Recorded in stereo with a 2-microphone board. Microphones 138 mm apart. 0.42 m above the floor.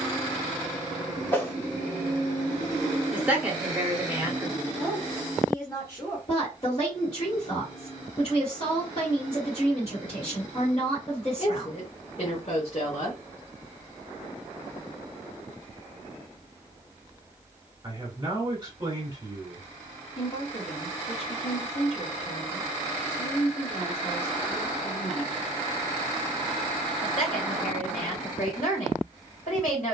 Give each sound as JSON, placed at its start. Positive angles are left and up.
{"t": 1.3, "sound": "a whoosh", "side_deg": 15, "distance_m": 1.0}
{"t": 3.1, "sound": "a woman speaking", "side_deg": -10, "distance_m": 1.1}
{"t": 4.7, "sound": "a woman speaking", "side_deg": 20, "distance_m": 1.4}
{"t": 6.3, "sound": "a woman speaking", "side_deg": 45, "distance_m": 1.8}
{"t": 11.4, "sound": "a woman speaking", "side_deg": 50, "distance_m": 1.0}
{"t": 17.8, "sound": "a man speaking", "side_deg": -25, "distance_m": 1.4}
{"t": 20.2, "sound": "a woman speaking", "side_deg": 45, "distance_m": 1.7}
{"t": 27.0, "sound": "a woman speaking", "side_deg": 65, "distance_m": 2.0}